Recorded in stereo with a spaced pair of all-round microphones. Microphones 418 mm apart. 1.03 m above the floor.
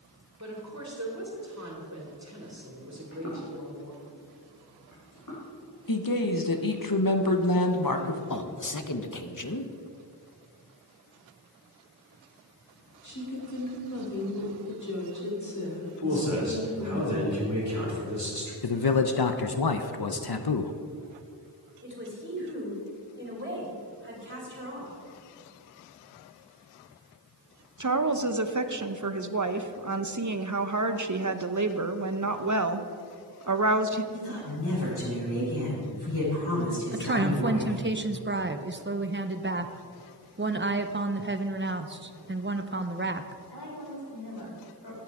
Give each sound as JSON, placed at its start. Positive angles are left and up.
{"t": 0.4, "sound": "a woman speaking", "side_deg": -40, "distance_m": 2.5}
{"t": 2.9, "sound": "footsteps", "side_deg": 30, "distance_m": 4.5}
{"t": 5.9, "sound": "a woman speaking", "side_deg": 55, "distance_m": 0.9}
{"t": 8.3, "sound": "a man speaking", "side_deg": 45, "distance_m": 0.8}
{"t": 13.0, "sound": "a woman speaking", "side_deg": 45, "distance_m": 2.5}
{"t": 16.0, "sound": "a man speaking", "side_deg": -40, "distance_m": 3.0}
{"t": 18.6, "sound": "a man speaking", "side_deg": 65, "distance_m": 0.6}
{"t": 21.8, "sound": "a woman speaking", "side_deg": -25, "distance_m": 3.0}
{"t": 27.8, "sound": "a woman speaking", "side_deg": -45, "distance_m": 0.6}
{"t": 34.1, "sound": "a woman speaking", "side_deg": 70, "distance_m": 3.5}
{"t": 36.9, "sound": "a woman speaking", "side_deg": -30, "distance_m": 0.5}
{"t": 43.5, "sound": "a woman speaking", "side_deg": 70, "distance_m": 4.0}